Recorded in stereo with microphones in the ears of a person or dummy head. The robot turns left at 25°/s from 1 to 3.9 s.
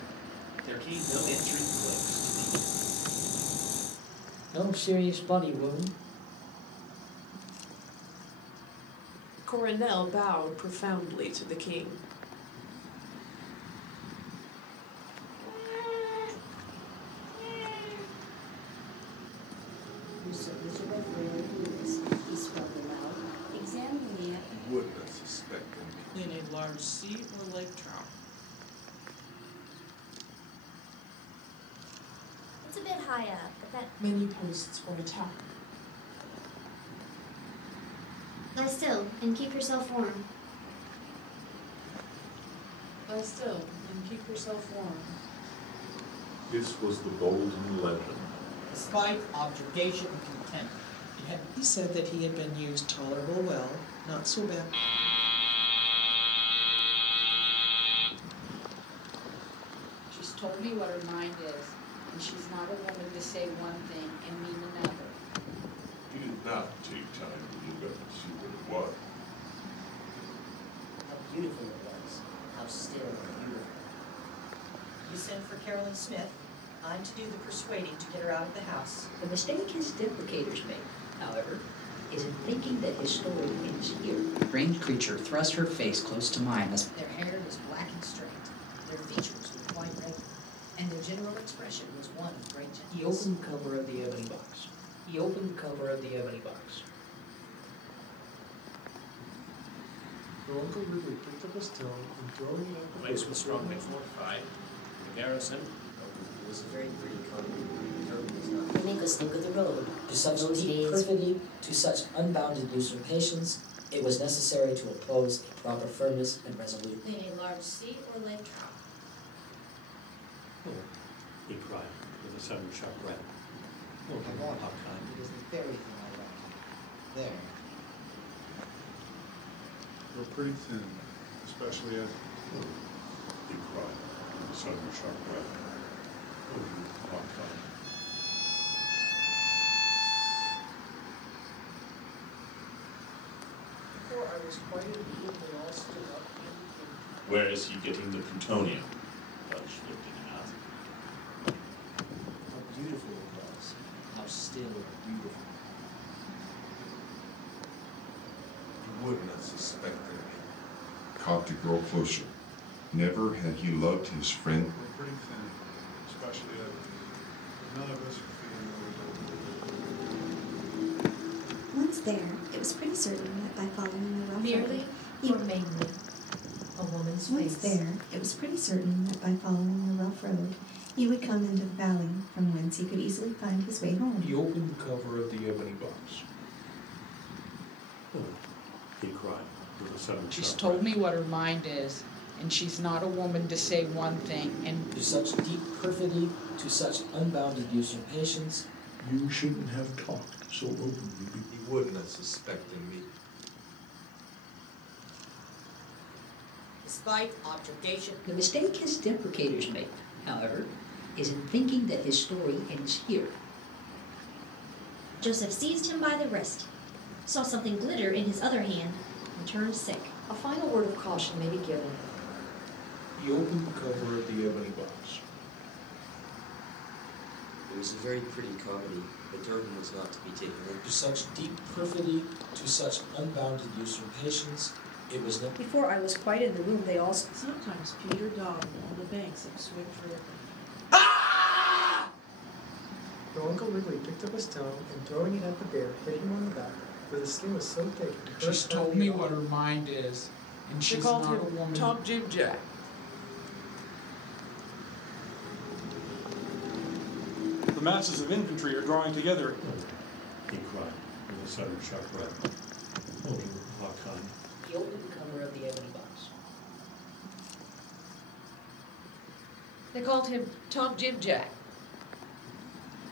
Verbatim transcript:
There came no answering clicks. No serious body wound. Coronel bowed profoundly to the king. Wouldn't have suspected me. In a large sea or lake trout? It's a bit high up, but that... Many posts for attack. Lie still, and keep yourself warm. Lie still, and keep yourself warm. This was the golden legend. Despite objurgation and contempt, it had... He said that he had been used tolerable well, not so bad. She's told me what her mind is, and she's not a woman to say one thing and mean another. He did not take time to look up and see what it was. How beautiful it was. How still and beautiful. You send for Carolyn Smith. I'm to do the persuading to get her out of the house. The mistake his duplicators make, however, is in thinking that his story ends here. The strange creature thrust her face close to mine. As their hair was black and straight, their features were quite regular, and their general expression was one of great gentleness. He opened the cover of the ebony box. He opened the cover of the ebony box. The local Ridley picked up a stone and throwing it up the place was strongly fortified. The garrison was a very great economy. They make us think of the road. To such deep perfidy, to such unbounded usurpations, it was necessary to oppose a proper firmness and resolution. In a large sea or lake trout? Oh, he cried with a sudden sharp breath. Oh, come on, how kind. It is the very thing I want. There. You're pretty thin, especially as... Oh, he cried with a sudden sharp breath. Oh, you how kind. Before I was quite in the they all stood up. Where is he getting the plutonium? Budge looked in and out. How beautiful it was. How still and beautiful. You wouldn't have suspected it. Caught the girl closer. Never had he loved his friend. We're pretty thin, especially uh, none of us are feeling. Once there, it was pretty certain that by following the rough merely road, or mainly a woman's Once face. there, it was pretty certain that by following the rough road, he would come into the valley, from whence he could easily find his way home. He opened the cover of the ebony box. Oh, he cried with a sudden She's sharp told breath. me what her mind is, and she's not a woman to say one thing and... To such deep perfidy, to such unbounded usurpations... You shouldn't have talked so openly. You wouldn't have suspected me. Despite objurgation... The mistake his deprecators make, however, is in thinking that his story ends here. Joseph seized him by the wrist, saw something glitter in his other hand, and turned sick. A final word of caution may be given. He opened the cover of the ebony box. It was a very pretty comedy, but Durden was not to be taken in. To such deep perfidy, to such unbounded usurpations, it was not... Before I was quite in the room, they all... Sometimes Peter dawdled on the banks of Swift River. Ah! Though Uncle Wiggily picked up a stone and throwing it at the bear, hit him on the back, for the skin was so thick... She's told me what her mind is, and she's not a woman... Top Jib Jack. The masses of infantry are drawing together. He cried with a sudden sharp breath. Oh, how kind. He opened the cover of the ebony box. They called him Top Jib Jack.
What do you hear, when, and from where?
0.7 s a man speaking: 125° right, 0.6 m; by 2.6 s 165° right, 0.6 m
4.5 s a man speaking: 25° left (ahead or behind), 1.0 m
9.5 s a woman speaking: 65° left (ahead or behind), 0.6 m
15.2 s a cat meowing: 40° left (ahead or behind), 0.7 m
20.2 s a woman speaking: 55° right (ahead or behind), 0.7 m
24.5 s a man speaking: 20° right (ahead or behind), 0.7 m
26.1 s a woman speaking: 30° left (ahead or behind), 0.5 m
32.6 s a woman speaking: 75° left (ahead or behind), 0.7 m
34.0 s a woman speaking: 15° left (ahead or behind), 1.3 m
38.5 s a woman speaking: 45° right (ahead or behind), 0.8 m
43.1 s a woman speaking: 10° right (ahead or behind), 1.8 m
46.5 s a man speaking: 25° left (ahead or behind), 0.8 m
48.7 s a man speaking: 30° left (ahead or behind), 1.1 m
51.6 s a woman speaking: 20° left (ahead or behind), 0.5 m
54.7 s a buzzer: centre (ahead or behind), 1.7 m
60.1 s a woman speaking: 5° right (ahead or behind), 1.5 m
66.1 s a man speaking: 10° left (ahead or behind), 1.5 m
71.1 s a man speaking: 5° left (ahead or behind), 0.9 m
75.0 s a man speaking: 15° right (ahead or behind), 1.7 m
79.2 s a man speaking: 10° left (ahead or behind), 1.5 m
84.5 s a man speaking: 5° right (ahead or behind), 1.1 m
87.0 s a man speaking: 15° left (ahead or behind), 1.1 m
92.9 s a man speaking: 15° left (ahead or behind), 1.2 m
95.1 s a man speaking: 20° right (ahead or behind), 1.4 m
100.5 s a man speaking: 40° right (ahead or behind), 0.7 m
102.9 s a man speaking: 75° left (ahead or behind), 0.8 m
106.4 s a man speaking: 5° right (ahead or behind), 1.1 m
108.8 s a woman speaking: 55° left (ahead or behind), 0.8 m
110.1 s a man speaking: 10° left (ahead or behind), 1.5 m
117.0 s a woman speaking: 50° right (ahead or behind), 1.0 m
120.6 s a man speaking: 40° left (ahead or behind), 1.3 m
124.2 s a man speaking: 35° right (ahead or behind), 1.1 m
130.1 s a man speaking: 25° right (ahead or behind), 0.6 m
132.5 s a man speaking: 10° right (ahead or behind), 1.4 m
137.8 s a violin: 30° right (ahead or behind), 1.4 m
143.9 s a woman speaking: 10° right (ahead or behind), 1.6 m
147.3 s a man speaking: 30° left (ahead or behind), 1.5 m
152.5 s a man speaking: 40° left (ahead or behind), 1.3 m
158.8 s a man speaking: 15° left (ahead or behind), 1.6 m
161.2 s a man speaking: 35° left (ahead or behind), 1.1 m
164.7 s a man speaking: 5° left (ahead or behind), 1.5 m
171.7 s a woman speaking: 25° right (ahead or behind), 0.7 m
174.4 s a woman speaking: 15° right (ahead or behind), 1.7 m
177.3 s a woman speaking: 5° left (ahead or behind), 1.1 m
184.2 s a man speaking: 30° left (ahead or behind), 1.7 m
188.1 s a man speaking: 85° left, 0.6 m
190.3 s a woman speaking: 5° right (ahead or behind), 0.5 m
194.9 s a man speaking: 10° right (ahead or behind), 0.7 m
199.0 s a man speaking: centre (ahead or behind), 1.2 m
201.5 s a man speaking: 30° right (ahead or behind), 1.0 m
206.8 s a man speaking: 60° left (ahead or behind), 0.7 m
208.3 s a man speaking: 40° left (ahead or behind), 1.3 m
215.2 s a woman speaking: 40° right (ahead or behind), 0.6 m
220.3 s a woman speaking: 5° left (ahead or behind), 0.7 m
223.2 s a man speaking: 20° left (ahead or behind), 1.1 m
227.7 s a man speaking: 55° right (ahead or behind), 0.7 m
230.8 s a man speaking: 25° left (ahead or behind), 1.6 m
235.6 s a woman speaking: 40° left (ahead or behind), 0.5 m
237.3 s a woman speaking: 10° right (ahead or behind), 0.6 m
240.9 s a scream: 15° left (ahead or behind), 1.0 m
243.3 s a man speaking: 5° right (ahead or behind), 0.6 m
248.4 s a woman speaking: 55° left (ahead or behind), 1.0 m
250.9 s a woman speaking: 75° left (ahead or behind), 0.6 m
257.7 s a man speaking: 25° left (ahead or behind), 0.5 m
259.6 s a man speaking: 45° right (ahead or behind), 1.2 m
264.6 s a man speaking: 5° right (ahead or behind), 1.6 m
269.9 s a woman speaking: 35° left (ahead or behind), 0.6 m